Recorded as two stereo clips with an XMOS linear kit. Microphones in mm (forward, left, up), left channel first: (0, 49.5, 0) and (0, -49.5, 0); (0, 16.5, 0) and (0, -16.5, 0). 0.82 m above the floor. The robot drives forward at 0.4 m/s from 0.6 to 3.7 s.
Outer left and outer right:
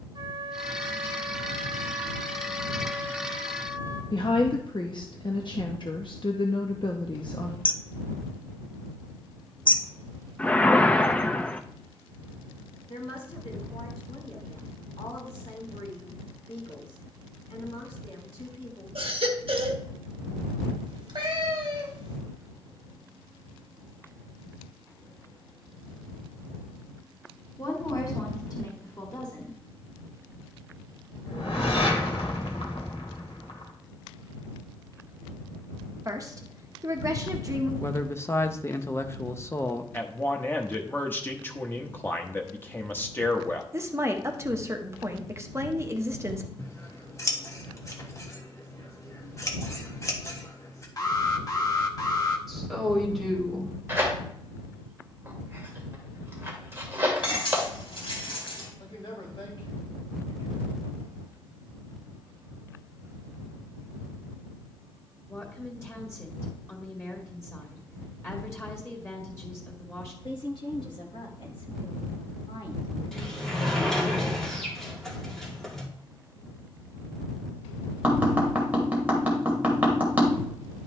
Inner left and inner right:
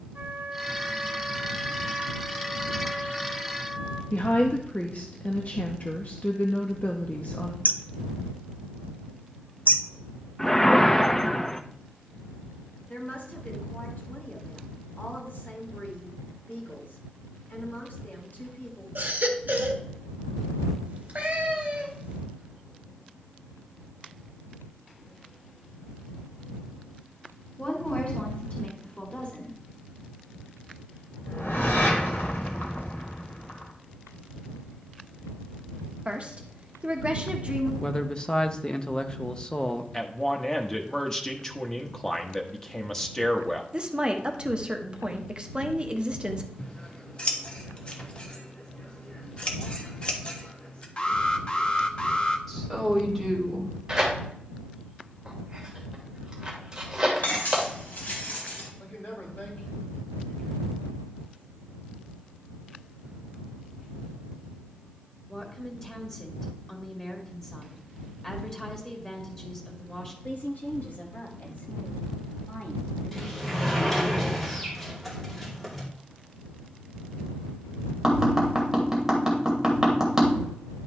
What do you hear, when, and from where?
0.1 s a flute: 50° right (ahead or behind), 0.8 m; by 4.0 s 30° right (ahead or behind), 1.2 m
4.1 s a woman speaking: 50° left (ahead or behind), 0.8 m
7.7 s hammering: 55° left (ahead or behind), 0.6 m
10.4 s a whoosh: 15° left (ahead or behind), 0.6 m
12.9 s a woman speaking: 75° left (ahead or behind), 3.5 m
18.9 s a baby crying: 70° right (ahead or behind), 1.0 m
20.9 s a cat meowing: 50° right (ahead or behind), 2 m
27.6 s a woman speaking: 45° left (ahead or behind), 2 m
31.3 s a whoosh: 90° left, 2 m
36.0 s a woman speaking: 35° right (ahead or behind), 1.0 m
37.8 s a man speaking: 25° left (ahead or behind), 0.7 m
39.9 s a man speaking: 20° left (ahead or behind), 1.0 m
43.7 s a woman speaking: 30° right (ahead or behind), 0.9 m
46.6 s scissors: 30° left (ahead or behind), 1.3 m
51.0 s an alarm: 40° left (ahead or behind), 1.1 m
52.5 s a woman speaking: centre (ahead or behind), 4 m
53.9 s tearing paper: 25° right (ahead or behind), 2 m
57.2 s cutlery clinking: 60° left (ahead or behind), 3.5 m
58.8 s a man speaking: 60° left (ahead or behind), 4.5 m
65.3 s a woman speaking: 25° left (ahead or behind), 1.8 m
70.2 s a woman speaking: 60° left (ahead or behind), 2.5 m
73.1 s a sliding door: 5° left (ahead or behind), 2.5 m
78.0 s tapping: 15° right (ahead or behind), 2 m